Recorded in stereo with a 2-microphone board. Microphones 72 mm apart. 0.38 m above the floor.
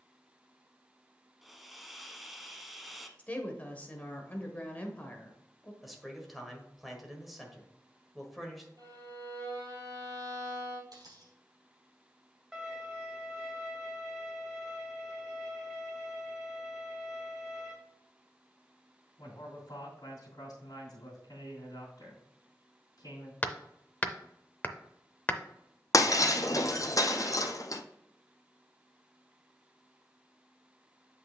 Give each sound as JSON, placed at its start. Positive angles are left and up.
{"t": 1.4, "sound": "a hiss", "side_deg": 0, "distance_m": 0.8}
{"t": 3.2, "sound": "a woman speaking", "side_deg": 20, "distance_m": 1.2}
{"t": 5.8, "sound": "a man speaking", "side_deg": 0, "distance_m": 1.5}
{"t": 8.8, "sound": "a violin", "side_deg": -55, "distance_m": 3.0}
{"t": 10.9, "sound": "a dropped coin", "side_deg": -60, "distance_m": 3.5}
{"t": 12.5, "sound": "a violin", "side_deg": -5, "distance_m": 1.4}
{"t": 19.2, "sound": "a man speaking", "side_deg": 60, "distance_m": 2.5}
{"t": 23.4, "sound": "hammering", "side_deg": 25, "distance_m": 0.5}
{"t": 25.9, "sound": "breaking glass", "side_deg": 55, "distance_m": 0.9}